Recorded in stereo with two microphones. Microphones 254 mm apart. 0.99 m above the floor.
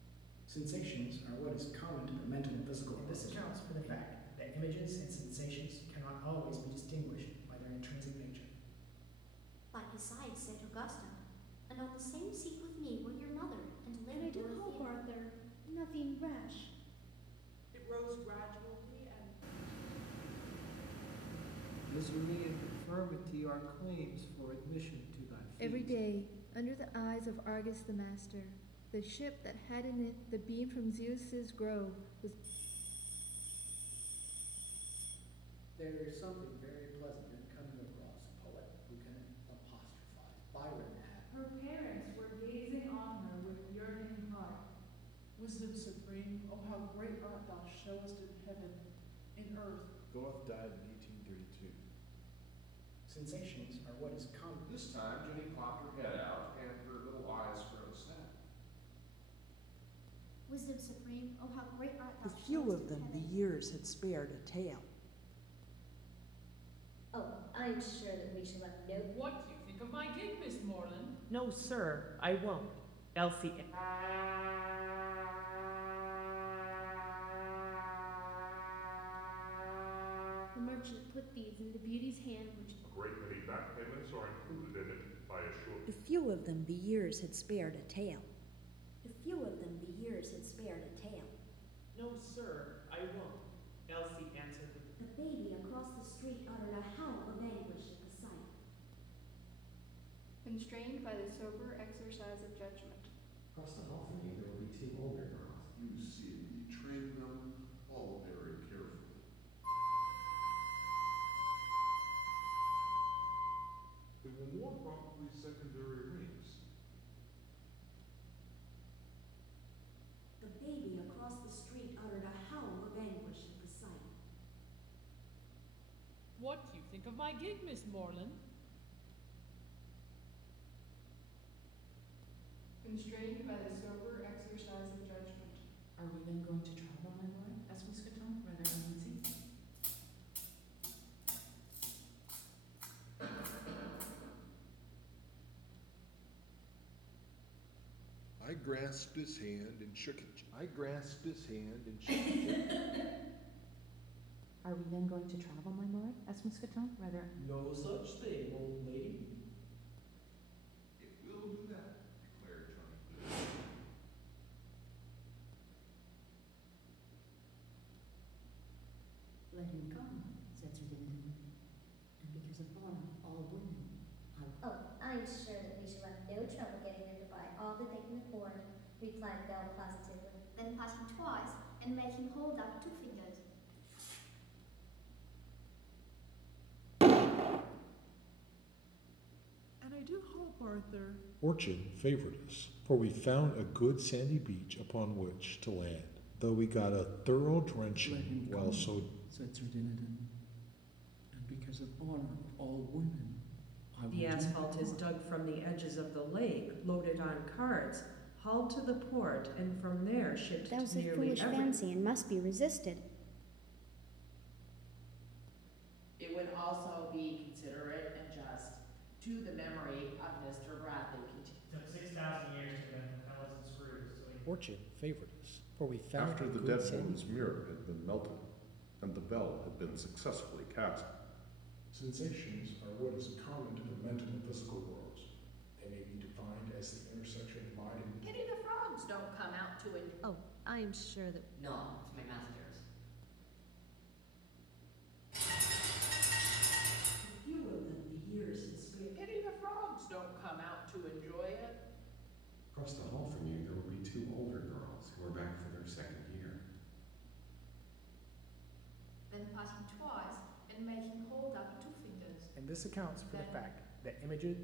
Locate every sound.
0.5 s a man speaking: 50° left (ahead or behind), 3 m
3.0 s a man speaking: 70° left (ahead or behind), 3.5 m
9.7 s a woman speaking: 15° left (ahead or behind), 3 m
14.1 s a woman speaking: 30° left (ahead or behind), 2.0 m
17.7 s a woman speaking: 50° right (ahead or behind), 2.5 m
19.4 s a hiss: 60° left (ahead or behind), 1.9 m
21.9 s a man speaking: 70° left (ahead or behind), 1.8 m
25.6 s a woman speaking: 40° left (ahead or behind), 0.6 m
32.4 s a bell: 30° left (ahead or behind), 0.8 m
35.8 s a man speaking: 45° left (ahead or behind), 3 m
41.3 s a woman speaking: 70° left (ahead or behind), 2.5 m
45.4 s a woman speaking: 40° left (ahead or behind), 2.5 m
50.1 s a man speaking: 35° left (ahead or behind), 1.4 m
53.1 s a man speaking: centre (ahead or behind), 3.5 m
54.7 s a man speaking: 40° right (ahead or behind), 6 m
60.5 s a woman speaking: 75° left (ahead or behind), 1.8 m
62.2 s a woman speaking: 15° left (ahead or behind), 0.7 m
67.1 s a woman speaking: 25° left (ahead or behind), 3.5 m
69.1 s a woman speaking: centre (ahead or behind), 5 m
71.3 s a woman speaking: 5° right (ahead or behind), 0.8 m
73.7 s a trumpet: 5° right (ahead or behind), 5 m
80.5 s a woman speaking: 30° left (ahead or behind), 1.4 m
82.8 s a man speaking: 15° right (ahead or behind), 3.5 m
85.9 s a woman speaking: 35° right (ahead or behind), 0.5 m
89.0 s a woman speaking: 10° left (ahead or behind), 2 m
91.9 s a woman speaking: 25° left (ahead or behind), 3.5 m
95.0 s a woman speaking: 60° left (ahead or behind), 1.6 m
100.5 s a woman speaking: 5° left (ahead or behind), 2.5 m
103.5 s a man speaking: 55° left (ahead or behind), 3.5 m
105.8 s a man speaking: 80° left, 4.5 m
109.6 s a flute: 65° right (ahead or behind), 1.4 m
114.2 s a man speaking: 10° right (ahead or behind), 2.5 m
120.4 s a woman speaking: 75° left (ahead or behind), 2 m
126.4 s a woman speaking: 25° right (ahead or behind), 0.8 m
132.8 s a woman speaking: 40° left (ahead or behind), 7 m
136.0 s a woman speaking: 50° left (ahead or behind), 4 m
138.6 s a dropped coin: 5° left (ahead or behind), 2.5 m
143.2 s a cough: 35° left (ahead or behind), 4.5 m
148.4 s a man speaking: 35° left (ahead or behind), 0.6 m
150.5 s a man speaking: centre (ahead or behind), 0.7 m
152.1 s a giggle: 75° left (ahead or behind), 5.5 m
154.6 s a woman speaking: 10° right (ahead or behind), 0.8 m
157.3 s a woman speaking: 25° right (ahead or behind), 6.5 m
161.0 s a man speaking: 45° right (ahead or behind), 6.5 m
163.1 s a whoosh: 25° right (ahead or behind), 7 m
169.5 s a woman speaking: 40° right (ahead or behind), 2.5 m
174.6 s a woman speaking: 15° right (ahead or behind), 5 m
180.6 s a woman speaking: 75° left (ahead or behind), 2.5 m
183.7 s tearing paper: 15° right (ahead or behind), 2 m
187.0 s an explosion: 25° right (ahead or behind), 0.6 m
189.8 s a woman speaking: 60° right (ahead or behind), 0.7 m
191.4 s a man speaking: 30° left (ahead or behind), 0.5 m
198.1 s a woman speaking: 45° right (ahead or behind), 1.2 m
204.1 s a woman speaking: 60° left (ahead or behind), 1.5 m
210.6 s a woman speaking: 30° right (ahead or behind), 0.7 m
216.2 s a woman speaking: 30° right (ahead or behind), 7 m
221.6 s a man speaking: 80° left, 4.5 m
224.5 s a man speaking: 30° right (ahead or behind), 0.5 m
226.2 s a man speaking: 45° right (ahead or behind), 1.3 m
231.9 s a man speaking: 30° right (ahead or behind), 5 m
238.2 s a woman speaking: 60° right (ahead or behind), 2.5 m
240.2 s a woman speaking: 70° right (ahead or behind), 0.5 m
241.6 s a man speaking: 30° right (ahead or behind), 6.5 m
245.3 s a bird: 30° left (ahead or behind), 5 m
247.2 s a woman speaking: 70° left (ahead or behind), 7.5 m
249.2 s a woman speaking: 5° right (ahead or behind), 3.5 m
252.7 s a man speaking: 65° left (ahead or behind), 3.5 m
259.3 s a woman speaking: 80° right, 3 m
262.6 s a man speaking: 10° right (ahead or behind), 1.0 m